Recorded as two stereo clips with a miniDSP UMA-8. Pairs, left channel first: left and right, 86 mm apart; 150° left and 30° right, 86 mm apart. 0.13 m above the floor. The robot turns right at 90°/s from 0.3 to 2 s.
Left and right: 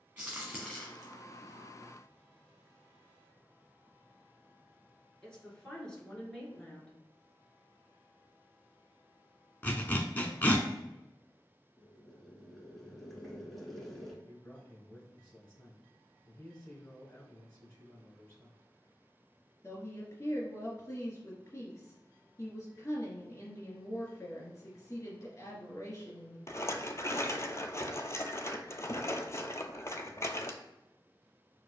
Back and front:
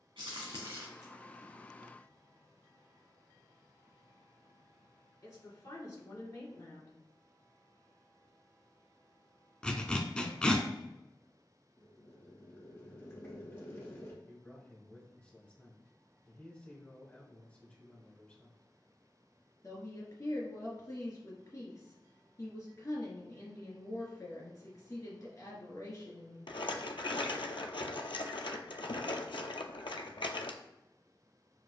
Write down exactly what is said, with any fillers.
It's the finest one in Maitland. You brought me a witness last night, and he is to go at once into my mother's house. Though he appeared well pleased with peace, he was cunning in Indian warfare and succeeded to admiration in...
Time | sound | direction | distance
0.2 | a crack | 15° right | 2 m
5.2 | a woman speaking | 170° left | 1.8 m
9.6 | a zipper | 95° left | 0.6 m
11.8 | boiling | 175° left | 1.2 m
14.2 | a man speaking | 115° left | 1.4 m
19.6 | a woman speaking | 130° left | 2 m
26.5 | a rattle | 145° left | 0.5 m